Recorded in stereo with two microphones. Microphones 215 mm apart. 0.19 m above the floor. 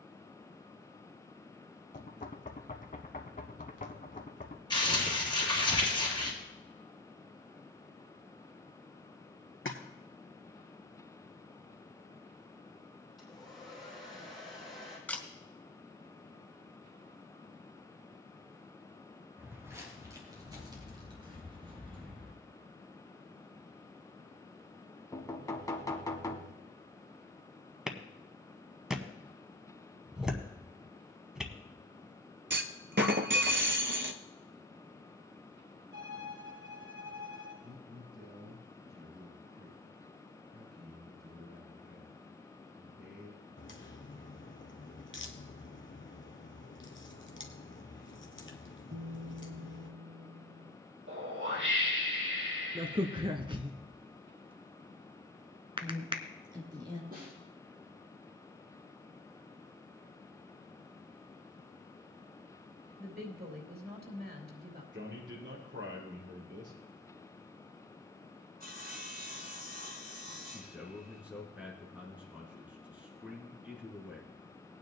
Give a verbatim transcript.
Knuckle cracking. And at the end. The big bully was not a man to give up. Johnny did not cry when he heard this. He settled himself back upon his haunches to spring into the wagon.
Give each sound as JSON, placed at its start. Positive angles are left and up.
{"t": 1.9, "sound": "knocking", "side_deg": 40, "distance_m": 1.0}
{"t": 4.7, "sound": "crumpling", "side_deg": 25, "distance_m": 3.5}
{"t": 9.7, "sound": "a splash", "side_deg": 70, "distance_m": 1.7}
{"t": 13.2, "sound": "a hair dryer", "side_deg": 0, "distance_m": 4.0}
{"t": 15.1, "sound": "a camera shutter", "side_deg": 5, "distance_m": 1.9}
{"t": 19.4, "sound": "footsteps", "side_deg": -10, "distance_m": 3.0}
{"t": 25.1, "sound": "knocking", "side_deg": 15, "distance_m": 1.0}
{"t": 27.9, "sound": "a clap", "side_deg": -5, "distance_m": 1.0}
{"t": 32.5, "sound": "a clunk", "side_deg": -60, "distance_m": 0.8}
{"t": 35.9, "sound": "a violin", "side_deg": -70, "distance_m": 3.0}
{"t": 37.6, "sound": "a man speaking", "side_deg": -55, "distance_m": 7.0}
{"t": 43.6, "sound": "a crack", "side_deg": 70, "distance_m": 1.3}
{"t": 48.9, "sound": "a guitar", "side_deg": -50, "distance_m": 1.4}
{"t": 51.1, "sound": "a whoosh", "side_deg": -70, "distance_m": 6.0}
{"t": 52.8, "sound": "a crack", "side_deg": -25, "distance_m": 0.9}
{"t": 55.8, "sound": "a woman speaking", "side_deg": -20, "distance_m": 3.0}
{"t": 57.1, "sound": "a snare drum", "side_deg": -45, "distance_m": 5.5}
{"t": 63.0, "sound": "a woman speaking", "side_deg": -50, "distance_m": 3.0}
{"t": 64.9, "sound": "a man speaking", "side_deg": -65, "distance_m": 4.5}
{"t": 68.6, "sound": "sawing", "side_deg": -45, "distance_m": 1.6}
{"t": 70.5, "sound": "a man speaking", "side_deg": -5, "distance_m": 2.5}